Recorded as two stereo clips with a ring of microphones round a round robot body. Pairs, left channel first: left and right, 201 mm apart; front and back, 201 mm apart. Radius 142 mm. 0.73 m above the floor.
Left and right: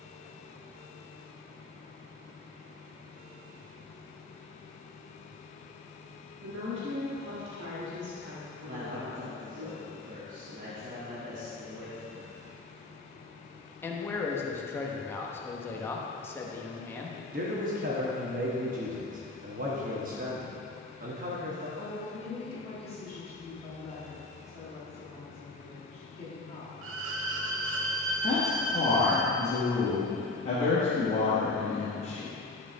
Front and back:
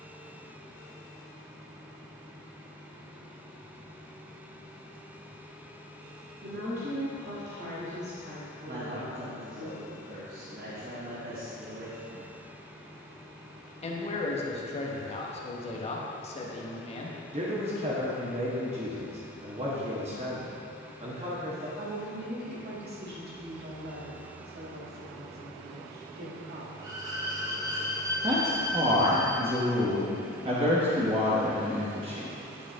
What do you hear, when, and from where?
6.4 s a woman speaking: 120° right, 1.5 m
8.7 s a man speaking: 135° right, 1.1 m
13.8 s a man speaking: 20° left, 0.9 m
17.3 s a man speaking: 125° right, 1.1 m
21.8 s a woman speaking: 155° left, 1.9 m
26.8 s a violin: 100° right, 0.5 m
28.2 s a man speaking: 135° left, 1.0 m